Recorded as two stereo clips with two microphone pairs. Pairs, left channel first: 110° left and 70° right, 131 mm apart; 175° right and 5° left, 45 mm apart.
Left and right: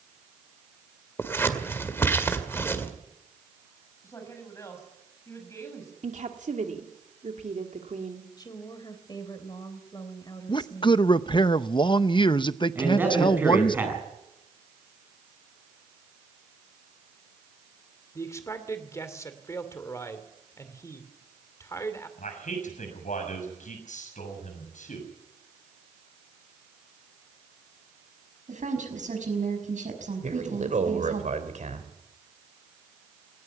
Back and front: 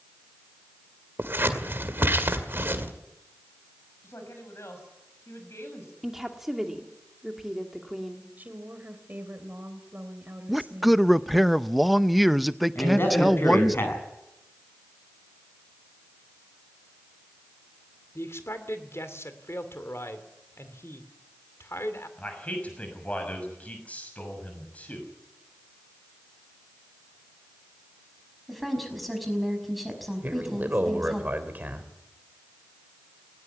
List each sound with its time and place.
1.2 s scissors: 40° left, 2.0 m
4.0 s a woman speaking: straight behind, 7 m
6.0 s a woman speaking: 80° right, 2.5 m
8.4 s a woman speaking: 55° left, 3.5 m
10.5 s a man speaking: 95° left, 0.6 m
12.8 s a man speaking: 145° right, 7 m
18.1 s a man speaking: straight behind, 2.5 m
22.2 s a man speaking: 125° left, 6.5 m
28.5 s a woman speaking: 85° right, 5.5 m
30.2 s a man speaking: 45° right, 3.5 m